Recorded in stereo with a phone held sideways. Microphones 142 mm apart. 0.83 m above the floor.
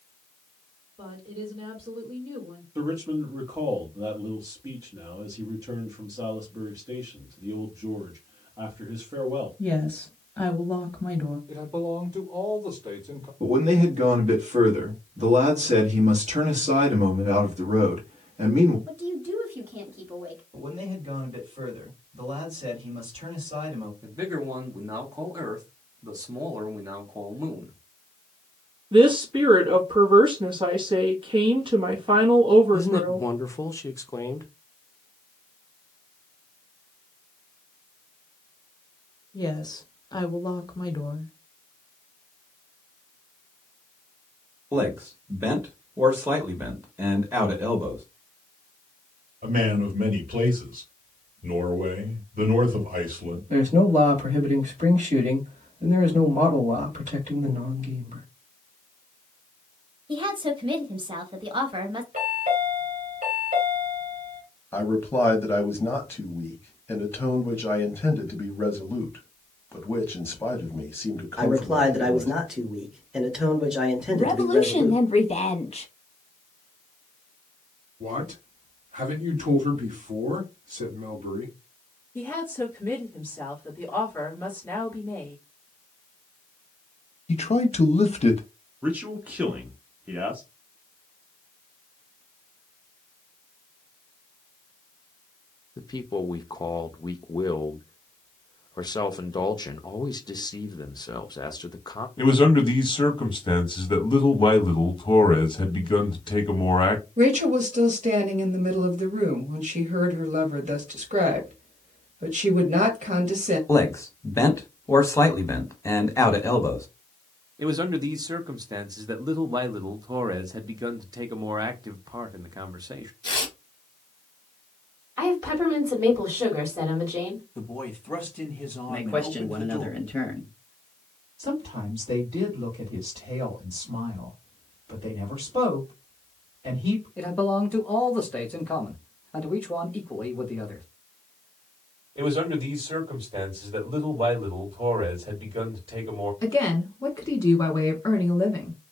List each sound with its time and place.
1.0 s a woman speaking: 40° right (ahead or behind), 2.5 m
2.8 s a man speaking: 25° right (ahead or behind), 1.3 m
9.6 s a woman speaking: 15° left (ahead or behind), 0.9 m
11.5 s a man speaking: 30° right (ahead or behind), 2.0 m
13.4 s a man speaking: 55° right (ahead or behind), 1.6 m
18.9 s a woman speaking: 15° right (ahead or behind), 1.7 m
20.5 s a man speaking: 45° right (ahead or behind), 2.5 m
24.0 s a man speaking: 25° right (ahead or behind), 1.2 m
28.9 s a woman speaking: 35° right (ahead or behind), 1.3 m
32.7 s a man speaking: 20° left (ahead or behind), 0.5 m
39.3 s a woman speaking: 30° left (ahead or behind), 0.7 m
44.7 s a man speaking: 20° right (ahead or behind), 0.9 m
49.4 s a man speaking: 80° right, 1.9 m
53.5 s a man speaking: 60° right (ahead or behind), 2 m
60.1 s a woman speaking: 35° right (ahead or behind), 1.0 m
62.1 s a chime: 70° right (ahead or behind), 1.9 m
64.7 s a man speaking: 15° left (ahead or behind), 1.2 m
71.4 s a man speaking: 5° right (ahead or behind), 1.5 m
74.1 s a woman speaking: 45° left (ahead or behind), 0.7 m
78.0 s a man speaking: 60° right (ahead or behind), 1.9 m
82.2 s a woman speaking: 15° left (ahead or behind), 2 m
87.3 s a man speaking: 50° left (ahead or behind), 0.6 m
88.8 s a man speaking: 10° right (ahead or behind), 0.7 m
95.8 s a man speaking: 30° left (ahead or behind), 0.5 m
102.2 s a man speaking: 35° left (ahead or behind), 0.9 m
107.2 s a woman speaking: 60° right (ahead or behind), 1.3 m
113.7 s a man speaking: 20° left (ahead or behind), 0.8 m
117.6 s a man speaking: 25° right (ahead or behind), 0.5 m
123.2 s tearing paper: 30° left (ahead or behind), 0.9 m
125.2 s a woman speaking: 25° right (ahead or behind), 2 m
127.5 s a man speaking: 10° left (ahead or behind), 1.2 m
128.9 s a man speaking: 10° left (ahead or behind), 1.3 m
131.4 s a woman speaking: 50° right (ahead or behind), 2.5 m
137.2 s a man speaking: 10° left (ahead or behind), 1.2 m
142.2 s a man speaking: 45° right (ahead or behind), 2.5 m
146.4 s a woman speaking: 20° left (ahead or behind), 1.4 m